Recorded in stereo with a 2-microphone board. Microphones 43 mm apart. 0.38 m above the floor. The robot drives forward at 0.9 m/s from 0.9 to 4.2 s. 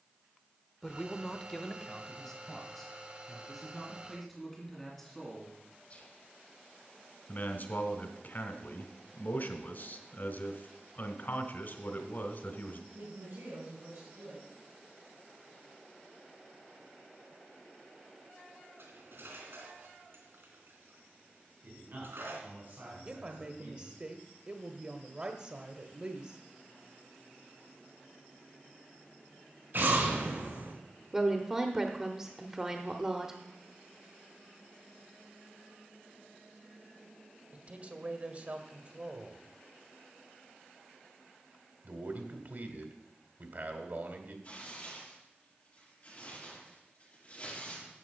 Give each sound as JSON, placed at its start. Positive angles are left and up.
{"t": 0.8, "sound": "a man speaking", "side_deg": 20, "distance_m": 0.8}
{"t": 5.9, "sound": "whispering", "side_deg": 35, "distance_m": 3.5}
{"t": 7.3, "sound": "a man speaking", "side_deg": 55, "distance_m": 1.6}
{"t": 12.9, "sound": "a woman speaking", "side_deg": -65, "distance_m": 3.0}
{"t": 18.8, "sound": "cutlery clinking", "side_deg": -75, "distance_m": 2.5}
{"t": 21.6, "sound": "a man speaking", "side_deg": -55, "distance_m": 4.0}
{"t": 23.1, "sound": "a woman speaking", "side_deg": -35, "distance_m": 0.9}
{"t": 29.7, "sound": "an explosion", "side_deg": -60, "distance_m": 3.0}
{"t": 31.1, "sound": "a woman speaking", "side_deg": -15, "distance_m": 0.8}
{"t": 37.5, "sound": "a man speaking", "side_deg": -40, "distance_m": 1.7}
{"t": 41.8, "sound": "a man speaking", "side_deg": -50, "distance_m": 1.9}
{"t": 44.4, "sound": "tearing paper", "side_deg": 30, "distance_m": 6.5}